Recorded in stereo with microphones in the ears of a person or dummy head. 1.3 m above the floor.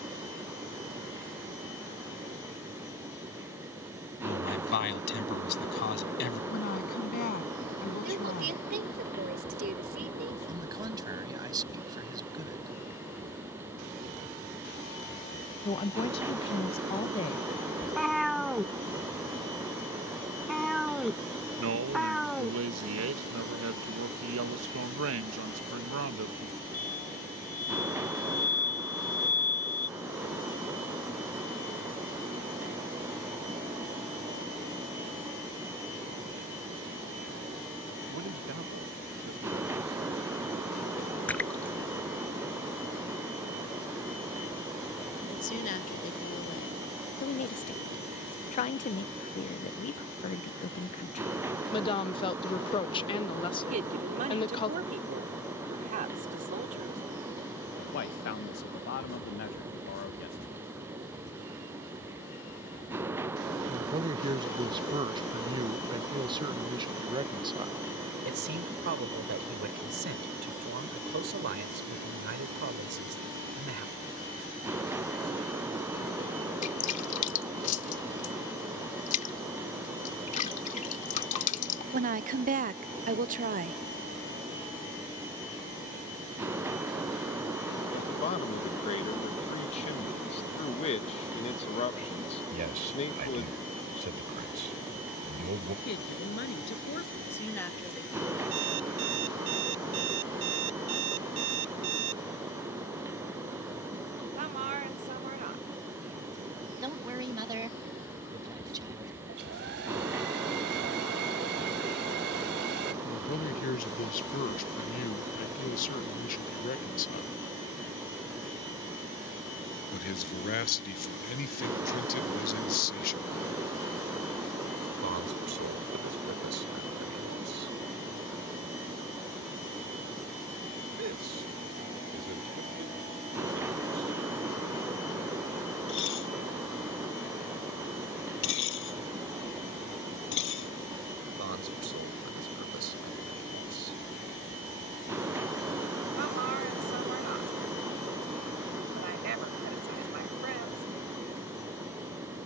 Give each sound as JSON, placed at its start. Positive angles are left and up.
{"t": 4.2, "sound": "a man speaking", "side_deg": 60}
{"t": 6.5, "sound": "a woman speaking", "side_deg": 55}
{"t": 8.0, "sound": "a woman speaking", "side_deg": -55}
{"t": 10.5, "sound": "a man speaking", "side_deg": -25}
{"t": 15.7, "sound": "a woman speaking", "side_deg": 30}
{"t": 17.8, "sound": "a cat meowing", "side_deg": 0}
{"t": 21.6, "sound": "a man speaking", "side_deg": -85}
{"t": 26.7, "sound": "an explosion", "side_deg": 10}
{"t": 38.1, "sound": "a man speaking", "side_deg": -65}
{"t": 41.3, "sound": "a splash", "side_deg": 10}
{"t": 45.3, "sound": "a woman speaking", "side_deg": 45}
{"t": 47.2, "sound": "a woman speaking", "side_deg": 45}
{"t": 51.7, "sound": "a woman speaking", "side_deg": 30}
{"t": 53.7, "sound": "a woman speaking", "side_deg": -45}
{"t": 57.8, "sound": "a man speaking", "side_deg": 65}
{"t": 63.7, "sound": "a man speaking", "side_deg": -25}
{"t": 68.2, "sound": "a man speaking", "side_deg": -60}
{"t": 76.6, "sound": "dripping", "side_deg": 45}
{"t": 81.9, "sound": "a woman speaking", "side_deg": -40}
{"t": 88.0, "sound": "a man speaking", "side_deg": 40}
{"t": 92.5, "sound": "a man speaking", "side_deg": -45}
{"t": 95.8, "sound": "a woman speaking", "side_deg": 60}
{"t": 97.2, "sound": "a woman speaking", "side_deg": 10}
{"t": 98.5, "sound": "an alarm clock", "side_deg": -85}
{"t": 104.4, "sound": "a woman speaking", "side_deg": -35}
{"t": 106.8, "sound": "a man speaking", "side_deg": -20}
{"t": 109.3, "sound": "a hair dryer", "side_deg": -60}
{"t": 113.0, "sound": "a man speaking", "side_deg": 45}
{"t": 119.9, "sound": "a man speaking", "side_deg": 50}
{"t": 125.0, "sound": "a man speaking", "side_deg": -70}
{"t": 130.9, "sound": "a man speaking", "side_deg": -55}
{"t": 135.9, "sound": "dishes clattering", "side_deg": 70}
{"t": 141.4, "sound": "a man speaking", "side_deg": -75}
{"t": 146.2, "sound": "a woman speaking", "side_deg": -65}